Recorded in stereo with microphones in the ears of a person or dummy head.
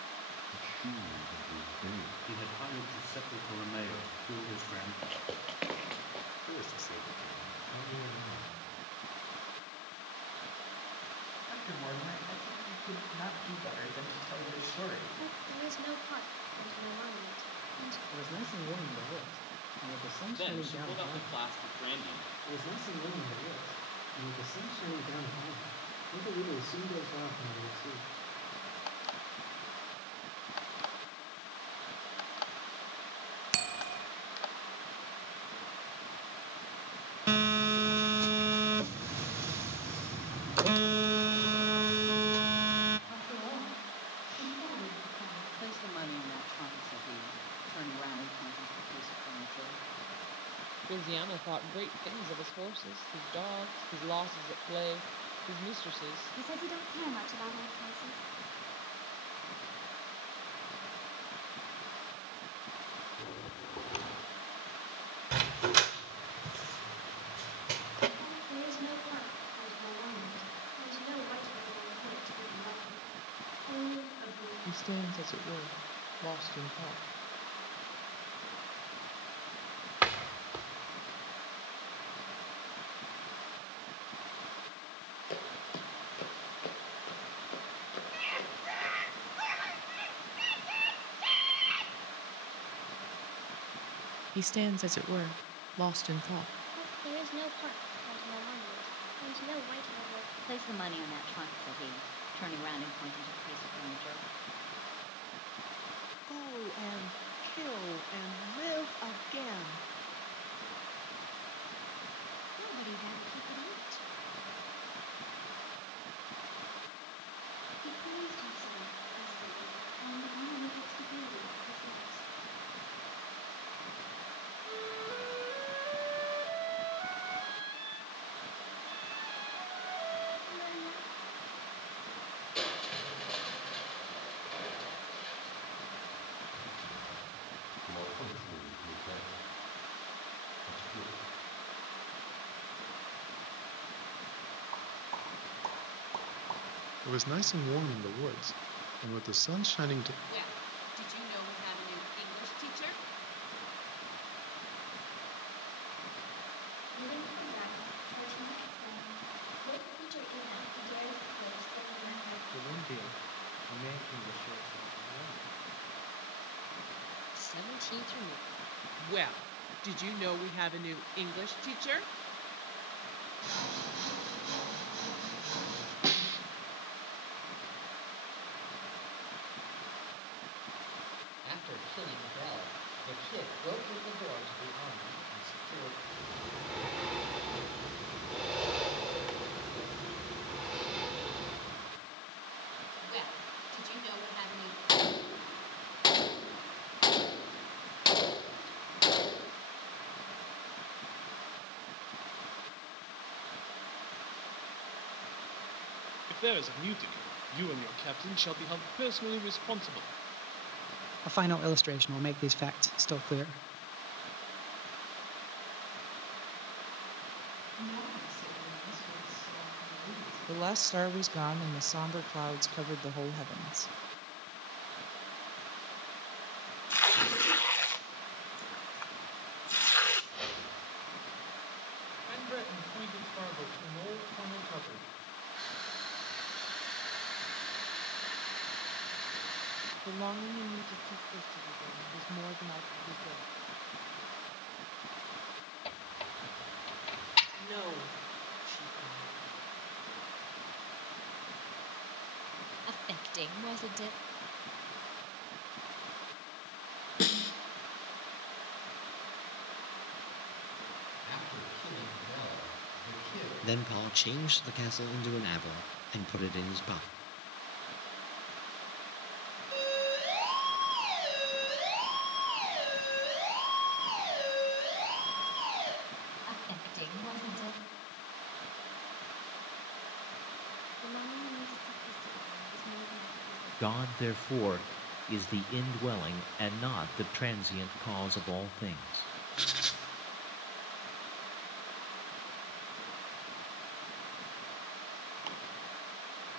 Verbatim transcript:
He had hired Giuseppe Tolomeo to fill his grand... Who is Giuseppe Tolomeo? Doctor Mortimer, I think you could not do better than to tell your story. But there is no park, there's no monument. It was nice and warm in the woods. And with the sun shining down upon it. It was nice and warm in the woods. And with the sun shining down upon it. Uncle Wiggily soon dozed off and went to sleep. Tiziano thought great things of his horses, his dogs, his losses at play, his mistresses. He says he don't care much about old castles. But there is no park and no monument, and no white-headed old poet to bid you welcome. Only a group. He stands, as it were, lost in thought. He stands, as it were, lost in thought. But there is no park and no monument, and no white-headed old... Place the money on that trunk, said he, turning round and pointing to the piece of furniture. Go and kill and live again. No, but he'd rather he could eat. He poised himself, as it were, on the monumental stability of his legs. Then he rapped. Your punishment is death. That's good. It was nice and warm in the woods, and with the sun shining down. Well, did you know we have a new English teacher? Knitting her brows, Georgina exclaimed, "What creature is that who dares approach so near her?" The one being a man king will show signs of warning. seventeenth removed. Well, did you know we have a new English teacher? After killing Belle, the kid broke in the door to the armory and secured... Well, did you know we have a new... If there is a mutiny, you and your captain shall be held personally responsible. A final illustration will make these facts still clearer. Nice, it was, with its soft melodious... The last star was gone, and the somber clouds covered the whole heavens. Anne Breton pointed starboard to an old corner cupboard. The longing in me to see Crystal again was more than I could resist. No, she cried. Affecting, wasn't it? After killing Belle, the kid... Then Paul changed the castle into an apple and put it in his pocket. Affecting, wasn't it? The longing in me to see Crystal again was more than I could resist. God, therefore, is the indwelling and not the transient cause of all things.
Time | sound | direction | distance
0.5 | a man speaking | 45° right (ahead or behind) | 1.6 m
2.3 | a man speaking | 15° left (ahead or behind) | 3.5 m
5.0 | footsteps | centre (ahead or behind) | 4 m
6.5 | a man speaking | 70° left (ahead or behind) | 3 m
11.5 | a man speaking | 15° left (ahead or behind) | 6.5 m
15.2 | a woman speaking | 90° right | 2 m
18.1 | a man speaking | 5° right (ahead or behind) | 2.0 m
20.4 | a man speaking | 30° left (ahead or behind) | 1.9 m
22.4 | a man speaking | 35° left (ahead or behind) | 3 m
28.9 | an alarm clock | 80° left | 1.4 m
33.5 | a bell | 70° right (ahead or behind) | 1.0 m
37.3 | a phone buzzing | 15° right (ahead or behind) | 0.8 m
43.1 | a woman speaking | 25° left (ahead or behind) | 7 m
45.6 | a woman speaking | 20° left (ahead or behind) | 2 m
50.9 | a woman speaking | 30° right (ahead or behind) | 0.5 m
56.4 | a woman speaking | 15° right (ahead or behind) | 2.5 m
63.2 | a bell | 30° left (ahead or behind) | 1.1 m
65.3 | a dog barking | 35° right (ahead or behind) | 1.1 m
68.2 | a woman speaking | 85° right | 7 m
74.7 | a woman speaking | 20° left (ahead or behind) | 1.1 m
80.0 | a door slam | 10° right (ahead or behind) | 2.5 m
85.3 | footsteps | 45° left (ahead or behind) | 4 m
88.1 | a scream | centre (ahead or behind) | 4 m
94.3 | a woman speaking | 65° right (ahead or behind) | 0.7 m
96.8 | a woman speaking | 35° right (ahead or behind) | 1.9 m
100.5 | a woman speaking | 15° left (ahead or behind) | 1.2 m
106.3 | a woman speaking | 10° left (ahead or behind) | 0.8 m
112.6 | a woman speaking | 80° left | 1.1 m
117.8 | a woman speaking | 70° left (ahead or behind) | 3 m
124.7 | a flute | 25° right (ahead or behind) | 4.5 m
130.5 | a child speaking | 50° left (ahead or behind) | 1.4 m
132.6 | crushing | centre (ahead or behind) | 3.5 m
137.9 | a man speaking | 35° left (ahead or behind) | 8 m
144.7 | a pop | 70° right (ahead or behind) | 5.5 m
147.1 | a man speaking | 65° right (ahead or behind) | 0.8 m
150.2 | a woman speaking | 80° left | 2.5 m
156.9 | a woman speaking | 70° left (ahead or behind) | 6.5 m
162.5 | a man speaking | 35° left (ahead or behind) | 1.3 m
167.3 | a man speaking | 50° left (ahead or behind) | 1.2 m
169.0 | a woman speaking | 50° right (ahead or behind) | 0.9 m
173.4 | sawing | 80° right | 7.5 m
176.0 | a snare drum | 20° right (ahead or behind) | 1.7 m
181.4 | a man speaking | 30° right (ahead or behind) | 4 m
186.0 | breathing | centre (ahead or behind) | 4.5 m
193.0 | a woman speaking | 70° right (ahead or behind) | 7 m
194.9 | a gunshot | 25° left (ahead or behind) | 0.6 m
206.3 | a man speaking | 25° right (ahead or behind) | 1.1 m
211.2 | a man speaking | 15° right (ahead or behind) | 0.5 m
217.8 | a woman speaking | 45° right (ahead or behind) | 9 m
220.5 | a woman speaking | 20° right (ahead or behind) | 0.7 m
226.9 | tearing paper | 15° left (ahead or behind) | 0.6 m
230.3 | a whoosh | 5° left (ahead or behind) | 7 m
232.3 | a man speaking | 10° right (ahead or behind) | 6 m
235.6 | crushing | 5° left (ahead or behind) | 1.1 m
240.1 | a woman speaking | 25° right (ahead or behind) | 0.8 m
245.8 | a squeak | 30° left (ahead or behind) | 1.4 m
247.6 | a woman speaking | 15° right (ahead or behind) | 4 m
252.9 | a woman speaking | 30° right (ahead or behind) | 0.7 m
257.2 | a snare drum | 45° left (ahead or behind) | 2.5 m
261.2 | a man speaking | 75° left (ahead or behind) | 9.5 m
263.6 | a man speaking | 45° left (ahead or behind) | 0.7 m
269.7 | a siren | 10° right (ahead or behind) | 9.5 m
276.5 | a woman speaking | 15° left (ahead or behind) | 8 m
281.0 | a woman speaking | 50° left (ahead or behind) | 2 m
283.8 | a man speaking | 10° left (ahead or behind) | 0.5 m
289.5 | writing | centre (ahead or behind) | 1.6 m
295.5 | chopping | 50° right (ahead or behind) | 3.5 m